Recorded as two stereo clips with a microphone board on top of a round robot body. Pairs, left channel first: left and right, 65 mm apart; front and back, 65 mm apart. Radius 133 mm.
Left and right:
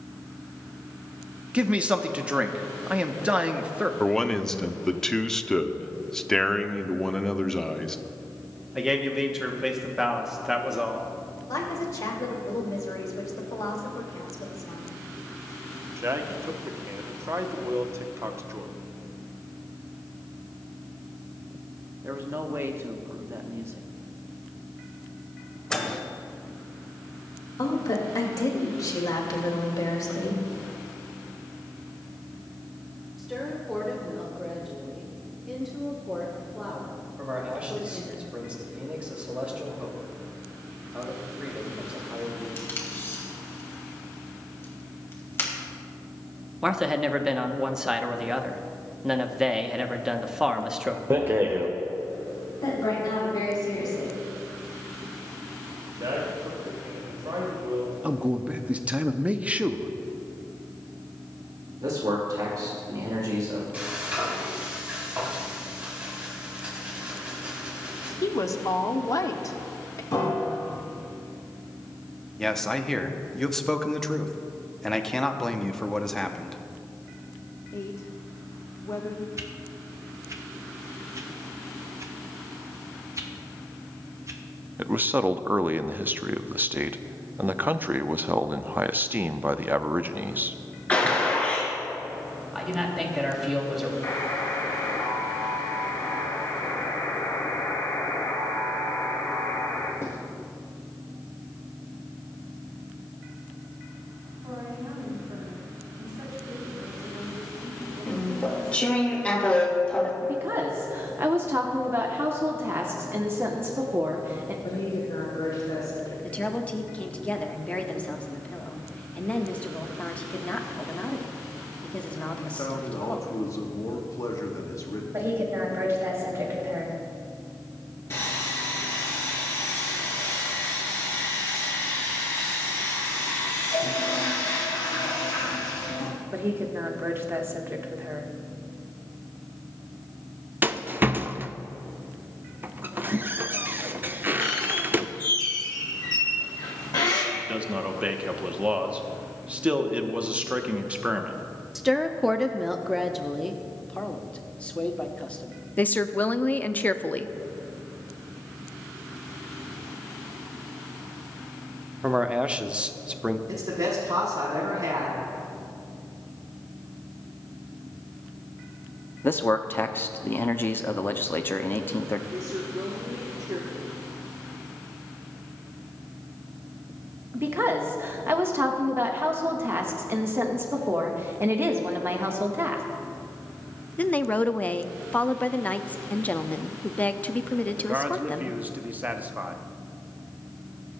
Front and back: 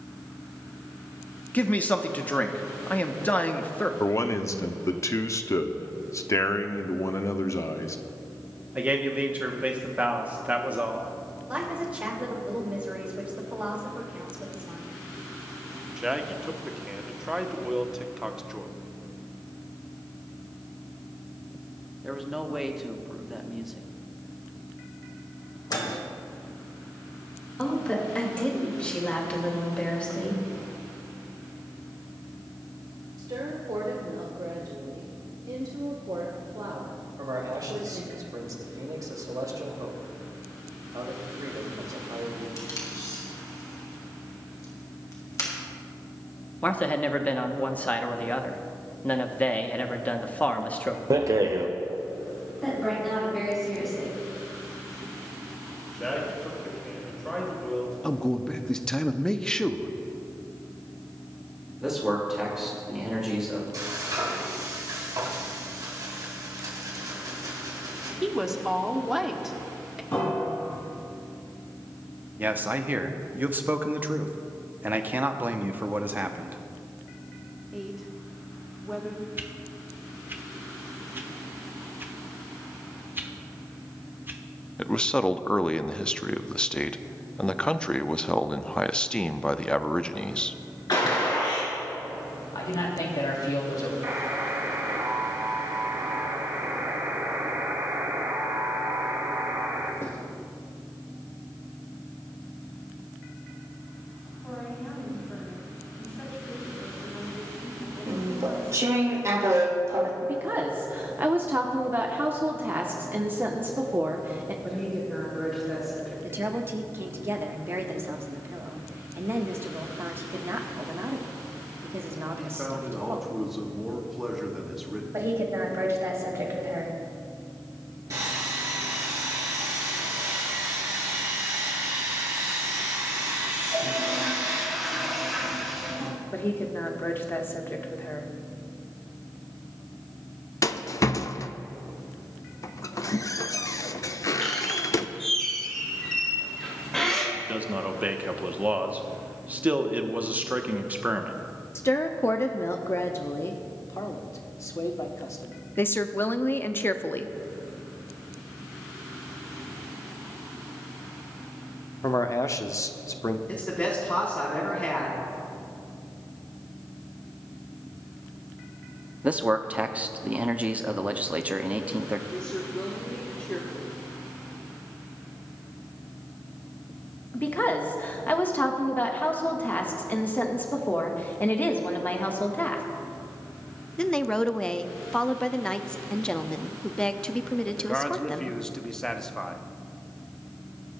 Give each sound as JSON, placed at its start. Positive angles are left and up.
{"t": 1.5, "sound": "a man speaking", "azimuth_deg": -35, "distance_m": 1.3}
{"t": 4.0, "sound": "a man speaking", "azimuth_deg": 10, "distance_m": 1.1}
{"t": 8.8, "sound": "a man speaking", "azimuth_deg": -160, "distance_m": 1.3}
{"t": 11.5, "sound": "a woman speaking", "azimuth_deg": 110, "distance_m": 3.0}
{"t": 16.0, "sound": "a man speaking", "azimuth_deg": -100, "distance_m": 1.4}
{"t": 22.0, "sound": "a man speaking", "azimuth_deg": -95, "distance_m": 1.5}
{"t": 25.7, "sound": "a microwave", "azimuth_deg": 10, "distance_m": 1.9}
{"t": 27.6, "sound": "a woman speaking", "azimuth_deg": 70, "distance_m": 3.0}
{"t": 33.2, "sound": "a woman speaking", "azimuth_deg": -175, "distance_m": 1.9}
{"t": 37.2, "sound": "a man speaking", "azimuth_deg": -160, "distance_m": 3.0}
{"t": 42.6, "sound": "tape being pulled", "azimuth_deg": 35, "distance_m": 2.5}
{"t": 46.6, "sound": "a man speaking", "azimuth_deg": -20, "distance_m": 1.3}
{"t": 51.1, "sound": "a rattle", "azimuth_deg": -145, "distance_m": 1.2}
{"t": 52.6, "sound": "a woman speaking", "azimuth_deg": 85, "distance_m": 5.0}
{"t": 55.9, "sound": "a man speaking", "azimuth_deg": -80, "distance_m": 3.0}
{"t": 58.0, "sound": "a man speaking", "azimuth_deg": -65, "distance_m": 1.0}
{"t": 61.8, "sound": "a man speaking", "azimuth_deg": -100, "distance_m": 3.0}
{"t": 63.7, "sound": "frying", "azimuth_deg": -155, "distance_m": 4.5}
{"t": 68.2, "sound": "a woman speaking", "azimuth_deg": 100, "distance_m": 1.3}
{"t": 70.1, "sound": "a piano", "azimuth_deg": 55, "distance_m": 4.0}
{"t": 72.4, "sound": "a man speaking", "azimuth_deg": 165, "distance_m": 1.2}
{"t": 77.7, "sound": "a woman speaking", "azimuth_deg": 95, "distance_m": 1.0}
{"t": 79.4, "sound": "a whoosh", "azimuth_deg": -125, "distance_m": 1.2}
{"t": 84.8, "sound": "a man speaking", "azimuth_deg": -65, "distance_m": 0.7}
{"t": 90.9, "sound": "a gunshot", "azimuth_deg": 20, "distance_m": 3.5}
{"t": 92.5, "sound": "a man speaking", "azimuth_deg": -5, "distance_m": 3.5}
{"t": 94.0, "sound": "a buzzer", "azimuth_deg": 135, "distance_m": 3.0}
{"t": 100.0, "sound": "writing", "azimuth_deg": 50, "distance_m": 3.0}
{"t": 104.4, "sound": "a woman speaking", "azimuth_deg": -65, "distance_m": 5.0}
{"t": 108.1, "sound": "chewing", "azimuth_deg": 155, "distance_m": 2.0}
{"t": 110.2, "sound": "a woman speaking", "azimuth_deg": -130, "distance_m": 1.5}
{"t": 114.6, "sound": "a woman speaking", "azimuth_deg": 90, "distance_m": 5.5}
{"t": 116.2, "sound": "a woman speaking", "azimuth_deg": 150, "distance_m": 1.7}
{"t": 122.4, "sound": "a man speaking", "azimuth_deg": 95, "distance_m": 2.5}
{"t": 125.1, "sound": "a woman speaking", "azimuth_deg": -135, "distance_m": 3.5}
{"t": 128.1, "sound": "sawing", "azimuth_deg": 140, "distance_m": 4.0}
{"t": 133.6, "sound": "a toilet flushing", "azimuth_deg": 95, "distance_m": 3.0}
{"t": 136.3, "sound": "a woman speaking", "azimuth_deg": -45, "distance_m": 1.9}
{"t": 140.6, "sound": "a rattle", "azimuth_deg": -30, "distance_m": 0.7}
{"t": 144.4, "sound": "a squeak", "azimuth_deg": 80, "distance_m": 3.0}
{"t": 147.3, "sound": "a man speaking", "azimuth_deg": -140, "distance_m": 1.3}
{"t": 151.8, "sound": "a woman speaking", "azimuth_deg": -5, "distance_m": 0.9}
{"t": 153.8, "sound": "a man speaking", "azimuth_deg": 25, "distance_m": 1.6}
{"t": 155.8, "sound": "a woman speaking", "azimuth_deg": 35, "distance_m": 0.8}
{"t": 162.0, "sound": "a man speaking", "azimuth_deg": -20, "distance_m": 1.0}
{"t": 163.5, "sound": "a man speaking", "azimuth_deg": -70, "distance_m": 5.0}
{"t": 169.2, "sound": "a man speaking", "azimuth_deg": 125, "distance_m": 1.0}
{"t": 172.3, "sound": "a woman speaking", "azimuth_deg": -70, "distance_m": 1.8}
{"t": 177.3, "sound": "a woman speaking", "azimuth_deg": -50, "distance_m": 1.8}
{"t": 184.0, "sound": "a woman speaking", "azimuth_deg": 60, "distance_m": 0.7}
{"t": 187.7, "sound": "a man speaking", "azimuth_deg": -70, "distance_m": 1.2}